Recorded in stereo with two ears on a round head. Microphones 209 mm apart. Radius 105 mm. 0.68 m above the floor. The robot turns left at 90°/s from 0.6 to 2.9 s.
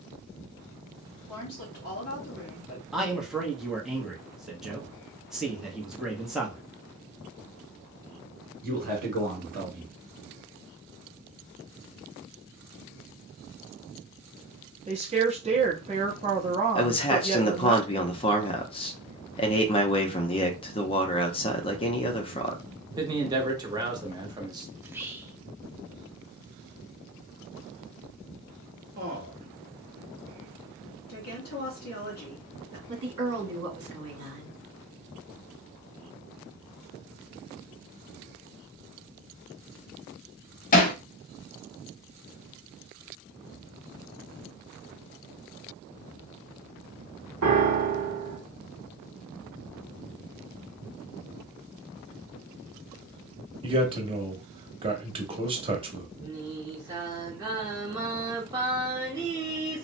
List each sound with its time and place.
1.3 s a woman speaking: 170° left, 1.5 m; by 2.8 s 30° left, 1.5 m
2.9 s a man speaking: centre (ahead or behind), 0.8 m
8.6 s a man speaking: 40° right (ahead or behind), 1.5 m
14.9 s a woman speaking: 25° right (ahead or behind), 0.9 m
16.8 s a man speaking: 25° left (ahead or behind), 0.5 m
23.0 s a man speaking: 15° right (ahead or behind), 0.8 m
24.8 s whispering: 10° right (ahead or behind), 0.5 m
28.9 s a man speaking: 35° right (ahead or behind), 1.2 m
31.1 s a woman speaking: 40° left (ahead or behind), 1.3 m
32.9 s a woman speaking: 55° right (ahead or behind), 1.5 m
40.7 s hammering: 35° left (ahead or behind), 0.7 m
47.4 s a piano: 60° right (ahead or behind), 0.8 m
53.6 s a man speaking: 25° right (ahead or behind), 0.9 m
56.1 s singing: 15° right (ahead or behind), 1.2 m